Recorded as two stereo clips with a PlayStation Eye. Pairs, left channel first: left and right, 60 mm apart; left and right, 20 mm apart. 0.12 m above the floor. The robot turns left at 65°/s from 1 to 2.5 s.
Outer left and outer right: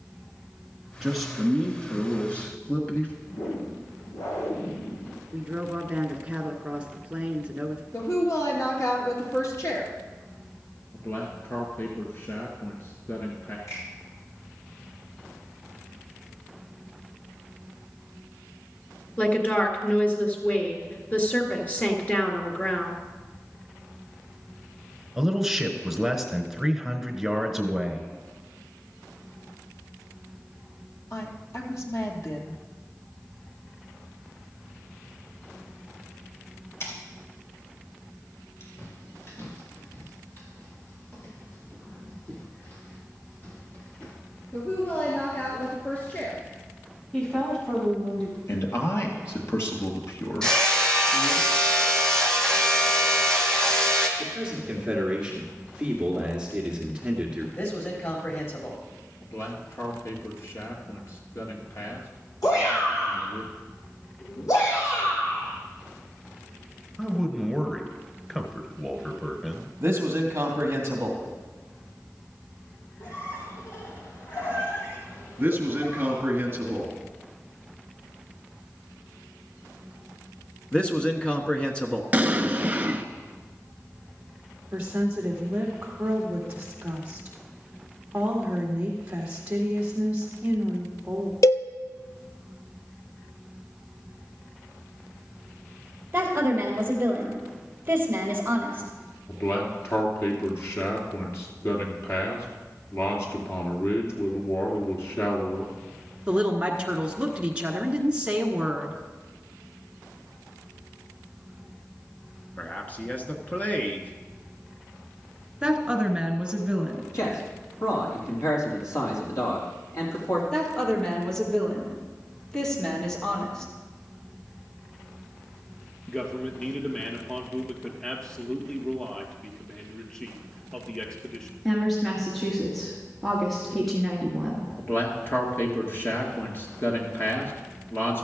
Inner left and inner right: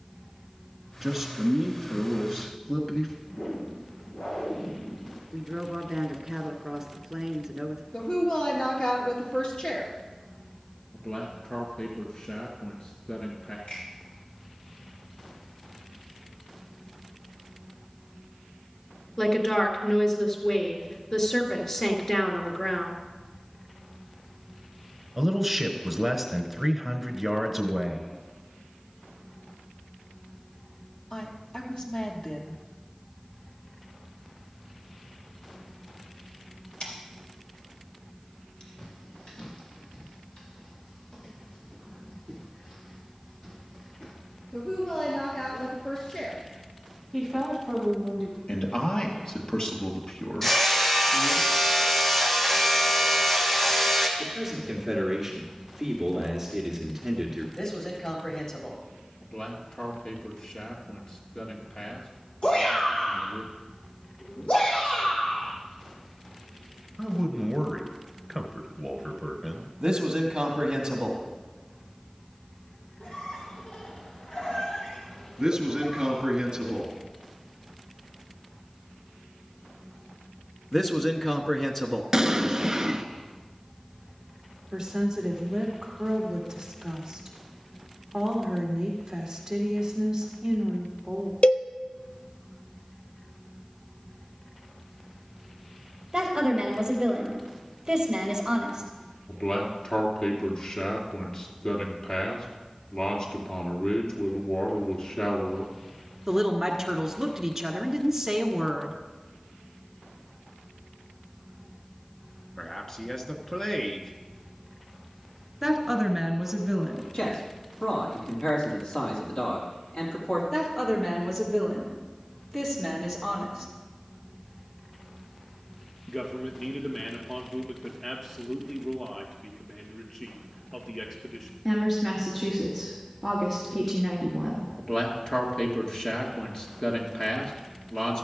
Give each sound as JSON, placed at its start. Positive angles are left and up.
{"t": 1.0, "sound": "a man speaking", "side_deg": -5, "distance_m": 1.3}
{"t": 3.3, "sound": "a whoosh", "side_deg": 65, "distance_m": 2.5}
{"t": 5.3, "sound": "a woman speaking", "side_deg": -20, "distance_m": 1.4}
{"t": 7.9, "sound": "a woman speaking", "side_deg": 65, "distance_m": 3.0}
{"t": 10.9, "sound": "a man speaking", "side_deg": 45, "distance_m": 1.5}
{"t": 13.7, "sound": "a finger snap", "side_deg": 80, "distance_m": 6.5}
{"t": 19.2, "sound": "a woman speaking", "side_deg": 30, "distance_m": 1.9}
{"t": 25.2, "sound": "a man speaking", "side_deg": -5, "distance_m": 1.2}
{"t": 31.1, "sound": "a woman speaking", "side_deg": 55, "distance_m": 2.5}
{"t": 36.8, "sound": "scissors", "side_deg": 50, "distance_m": 3.5}
{"t": 38.8, "sound": "footsteps", "side_deg": 45, "distance_m": 5.0}
{"t": 44.5, "sound": "a woman speaking", "side_deg": 35, "distance_m": 2.5}
{"t": 47.1, "sound": "a woman speaking", "side_deg": 15, "distance_m": 6.0}
{"t": 48.5, "sound": "a man speaking", "side_deg": 55, "distance_m": 2.0}
{"t": 50.4, "sound": "hammering", "side_deg": 10, "distance_m": 1.6}
{"t": 54.2, "sound": "a man speaking", "side_deg": -15, "distance_m": 2.0}
{"t": 57.5, "sound": "a man speaking", "side_deg": 45, "distance_m": 4.5}
{"t": 59.2, "sound": "a man speaking", "side_deg": 55, "distance_m": 2.5}
{"t": 62.4, "sound": "a shout", "side_deg": 75, "distance_m": 4.5}
{"t": 67.0, "sound": "a man speaking", "side_deg": 10, "distance_m": 1.4}
{"t": 69.8, "sound": "a man speaking", "side_deg": -45, "distance_m": 3.0}
{"t": 73.0, "sound": "a squeak", "side_deg": 60, "distance_m": 3.0}
{"t": 75.4, "sound": "a man speaking", "side_deg": -40, "distance_m": 1.9}
{"t": 80.7, "sound": "a man speaking", "side_deg": 20, "distance_m": 1.1}
{"t": 82.1, "sound": "an explosion", "side_deg": -30, "distance_m": 0.6}
{"t": 84.7, "sound": "a woman speaking", "side_deg": -25, "distance_m": 4.0}
{"t": 91.4, "sound": "a cowbell", "side_deg": 75, "distance_m": 0.5}
{"t": 96.1, "sound": "a woman speaking", "side_deg": -35, "distance_m": 3.0}
{"t": 99.3, "sound": "a man speaking", "side_deg": 50, "distance_m": 3.0}
{"t": 106.3, "sound": "a woman speaking", "side_deg": -20, "distance_m": 1.3}
{"t": 112.6, "sound": "a man speaking", "side_deg": 30, "distance_m": 1.3}
{"t": 115.6, "sound": "a woman speaking", "side_deg": -15, "distance_m": 1.2}
{"t": 117.1, "sound": "a man speaking", "side_deg": 70, "distance_m": 3.5}
{"t": 120.5, "sound": "a woman speaking", "side_deg": 10, "distance_m": 3.5}
{"t": 126.1, "sound": "a man speaking", "side_deg": 10, "distance_m": 2.0}
{"t": 131.7, "sound": "a woman speaking", "side_deg": 0, "distance_m": 2.0}
{"t": 134.8, "sound": "a man speaking", "side_deg": 40, "distance_m": 2.0}